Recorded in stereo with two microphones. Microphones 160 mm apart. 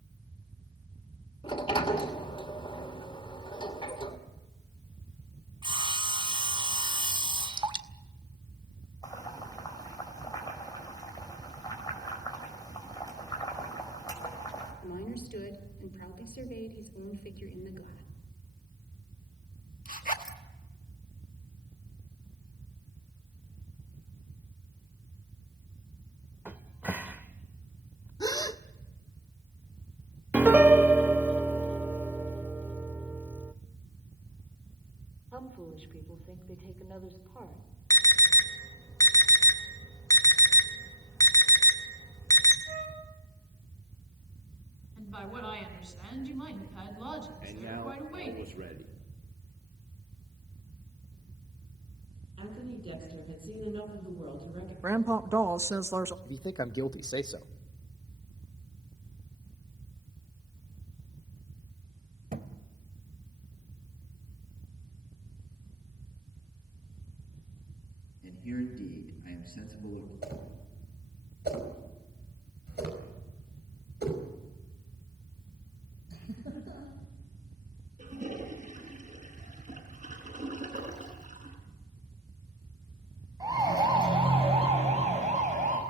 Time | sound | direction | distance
1.4 | a sliding door | 30° left (ahead or behind) | 2.5 m
5.6 | sawing | 30° right (ahead or behind) | 1.7 m
7.5 | dripping | 25° right (ahead or behind) | 1.0 m
9.0 | boiling | 25° left (ahead or behind) | 5 m
14.8 | a woman speaking | 70° left (ahead or behind) | 3.5 m
19.9 | a zipper | 50° left (ahead or behind) | 1.9 m
26.4 | a cupboard door | 10° right (ahead or behind) | 1.0 m
28.2 | a gasp | 25° left (ahead or behind) | 0.8 m
30.3 | a piano | 10° right (ahead or behind) | 0.5 m
35.3 | a woman speaking | 10° right (ahead or behind) | 3 m
37.9 | an alarm | 20° left (ahead or behind) | 2.0 m
42.7 | a flute | 45° right (ahead or behind) | 3 m
45.0 | a woman speaking | 5° left (ahead or behind) | 9 m
47.4 | a man speaking | 60° right (ahead or behind) | 1.9 m
52.4 | a woman speaking | 30° right (ahead or behind) | 10 m
54.8 | a woman speaking | 15° right (ahead or behind) | 0.9 m
56.2 | a man speaking | 25° left (ahead or behind) | 0.7 m
62.3 | a thud | 55° right (ahead or behind) | 1.4 m
68.2 | a man speaking | 60° left (ahead or behind) | 6.5 m
70.2 | a whoosh | 75° right (ahead or behind) | 5 m
76.1 | a giggle | 65° right (ahead or behind) | 9 m
78.0 | a toilet flushing | 50° right (ahead or behind) | 5 m
83.4 | a siren | 20° right (ahead or behind) | 7 m